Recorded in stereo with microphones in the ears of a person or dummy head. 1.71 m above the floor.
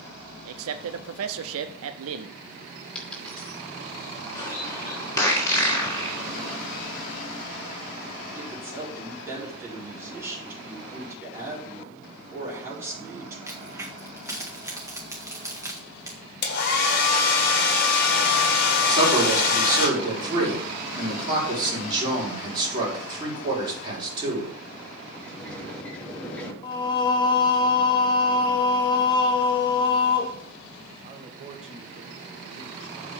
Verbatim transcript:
Accepted a professorship at Lynn. If it's helping benefit a musician to be going to add one, or a housemaid. Supper was to be served at three, and the clock of Saint Jean had struck three quarters past two.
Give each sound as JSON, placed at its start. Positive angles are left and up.
{"t": 0.5, "sound": "a man speaking", "side_deg": -80, "distance_m": 0.6}
{"t": 3.0, "sound": "a dropped coin", "side_deg": 10, "distance_m": 2.5}
{"t": 4.3, "sound": "a bird", "side_deg": 15, "distance_m": 2.5}
{"t": 8.3, "sound": "a woman speaking", "side_deg": -15, "distance_m": 4.5}
{"t": 13.5, "sound": "a crack", "side_deg": -15, "distance_m": 1.6}
{"t": 16.4, "sound": "a hair dryer", "side_deg": 50, "distance_m": 1.7}
{"t": 18.9, "sound": "a man speaking", "side_deg": -20, "distance_m": 5.0}
{"t": 25.1, "sound": "a sliding door", "side_deg": 10, "distance_m": 3.5}
{"t": 26.6, "sound": "singing", "side_deg": 25, "distance_m": 0.9}
{"t": 31.0, "sound": "a man speaking", "side_deg": -40, "distance_m": 1.6}